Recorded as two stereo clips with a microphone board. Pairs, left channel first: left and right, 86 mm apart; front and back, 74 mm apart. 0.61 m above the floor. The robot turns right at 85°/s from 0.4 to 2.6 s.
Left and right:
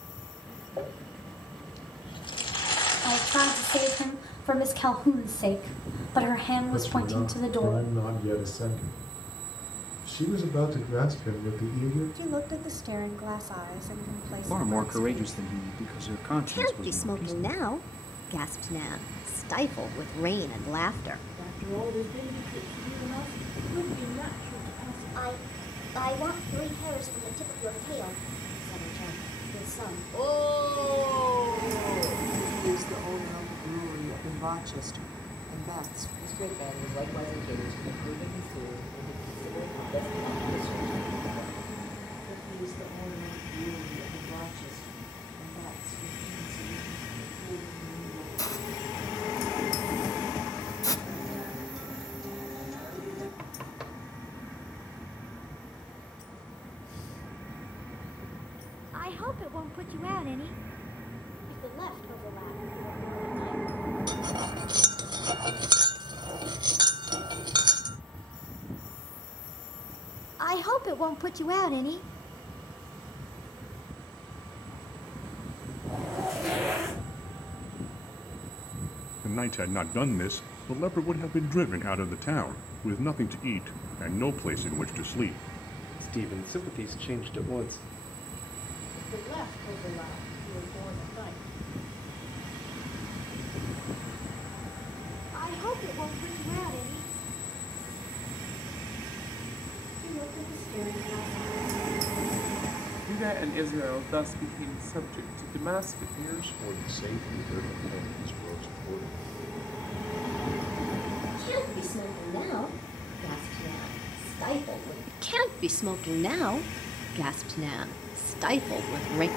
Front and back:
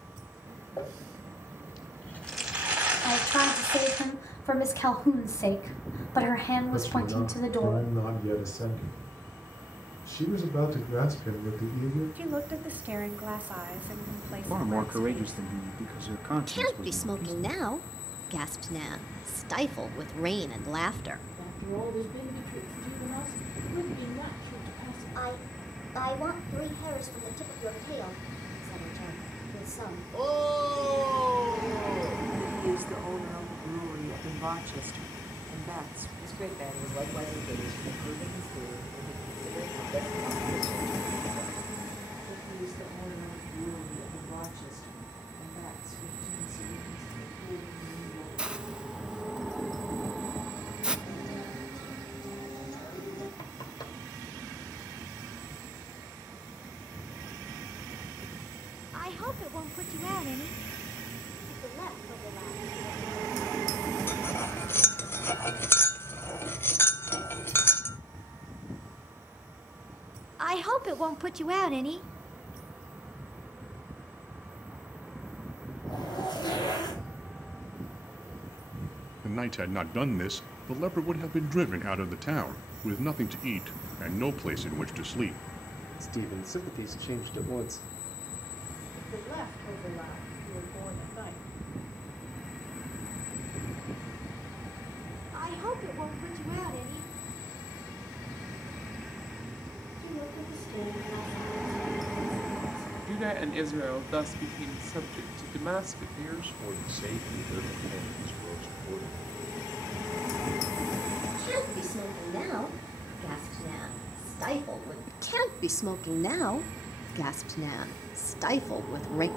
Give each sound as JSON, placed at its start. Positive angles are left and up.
{"t": 0.8, "sound": "crumpling", "azimuth_deg": -50, "distance_m": 3.0}
{"t": 3.0, "sound": "a woman speaking", "azimuth_deg": 50, "distance_m": 3.5}
{"t": 6.7, "sound": "a man speaking", "azimuth_deg": 50, "distance_m": 7.5}
{"t": 12.2, "sound": "a woman speaking", "azimuth_deg": -115, "distance_m": 1.5}
{"t": 14.5, "sound": "a man speaking", "azimuth_deg": 180, "distance_m": 0.8}
{"t": 16.3, "sound": "a woman speaking", "azimuth_deg": 85, "distance_m": 0.6}
{"t": 21.4, "sound": "a woman speaking", "azimuth_deg": 25, "distance_m": 9.5}
{"t": 25.1, "sound": "a woman speaking", "azimuth_deg": 45, "distance_m": 2.5}
{"t": 30.1, "sound": "a shout", "azimuth_deg": 90, "distance_m": 3.0}
{"t": 32.4, "sound": "a woman speaking", "azimuth_deg": -120, "distance_m": 1.6}
{"t": 36.2, "sound": "a man speaking", "azimuth_deg": 90, "distance_m": 3.5}
{"t": 42.3, "sound": "a woman speaking", "azimuth_deg": 45, "distance_m": 4.5}
{"t": 48.4, "sound": "a hiss", "azimuth_deg": 110, "distance_m": 0.9}
{"t": 51.1, "sound": "a guitar", "azimuth_deg": 0, "distance_m": 3.5}
{"t": 53.4, "sound": "knocking", "azimuth_deg": -10, "distance_m": 2.5}
{"t": 58.9, "sound": "a woman speaking", "azimuth_deg": -115, "distance_m": 0.6}
{"t": 61.5, "sound": "a woman speaking", "azimuth_deg": 60, "distance_m": 1.7}
{"t": 64.1, "sound": "cutlery clinking", "azimuth_deg": -60, "distance_m": 0.9}
{"t": 70.4, "sound": "a woman speaking", "azimuth_deg": 100, "distance_m": 0.7}
{"t": 75.9, "sound": "a zipper", "azimuth_deg": 0, "distance_m": 5.5}
{"t": 79.2, "sound": "a man speaking", "azimuth_deg": 95, "distance_m": 0.7}
{"t": 86.0, "sound": "a man speaking", "azimuth_deg": 20, "distance_m": 1.3}
{"t": 89.0, "sound": "a woman speaking", "azimuth_deg": 55, "distance_m": 4.0}
{"t": 95.3, "sound": "a woman speaking", "azimuth_deg": 125, "distance_m": 1.9}
{"t": 100.0, "sound": "a woman speaking", "azimuth_deg": 20, "distance_m": 6.5}
{"t": 103.1, "sound": "a woman speaking", "azimuth_deg": -105, "distance_m": 1.2}
{"t": 106.2, "sound": "a man speaking", "azimuth_deg": 110, "distance_m": 1.6}
{"t": 111.2, "sound": "a woman speaking", "azimuth_deg": 100, "distance_m": 3.0}
{"t": 115.1, "sound": "a woman speaking", "azimuth_deg": -15, "distance_m": 0.9}